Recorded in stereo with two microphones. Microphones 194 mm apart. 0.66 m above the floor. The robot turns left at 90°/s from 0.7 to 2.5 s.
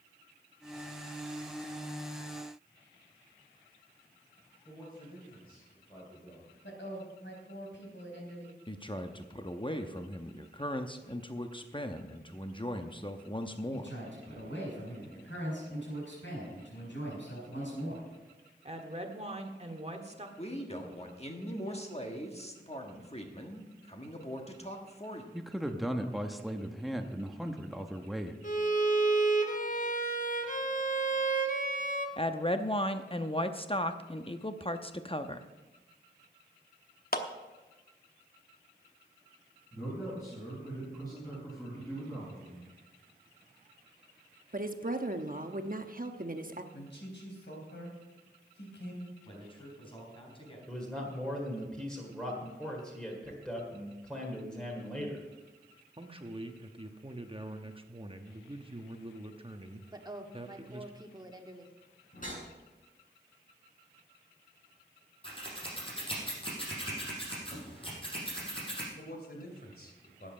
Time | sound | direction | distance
4.7 | a man speaking | 30° left (ahead or behind) | 4.5 m
6.6 | a woman speaking | 80° left | 3.5 m
8.7 | a man speaking | 25° left (ahead or behind) | 0.6 m
13.7 | a man speaking | 70° left (ahead or behind) | 7 m
18.6 | a woman speaking | 35° right (ahead or behind) | 1.5 m
20.4 | a man speaking | 35° left (ahead or behind) | 1.5 m
25.3 | a man speaking | centre (ahead or behind) | 0.9 m
28.4 | a violin | 45° left (ahead or behind) | 1.1 m
32.2 | a woman speaking | 30° left (ahead or behind) | 0.7 m
37.1 | a clap | 55° left (ahead or behind) | 0.9 m
39.7 | a man speaking | 15° left (ahead or behind) | 4.5 m
44.5 | a woman speaking | 45° right (ahead or behind) | 0.9 m
46.7 | a man speaking | 70° left (ahead or behind) | 3.5 m
49.2 | a man speaking | 30° left (ahead or behind) | 4 m
50.7 | a man speaking | 5° left (ahead or behind) | 1.9 m
56.0 | a man speaking | 30° right (ahead or behind) | 0.9 m
59.9 | a woman speaking | 20° right (ahead or behind) | 1.1 m
62.1 | a whoosh | 45° left (ahead or behind) | 7.5 m
65.2 | scissors | 30° left (ahead or behind) | 4.5 m
69.0 | a man speaking | 55° left (ahead or behind) | 2.5 m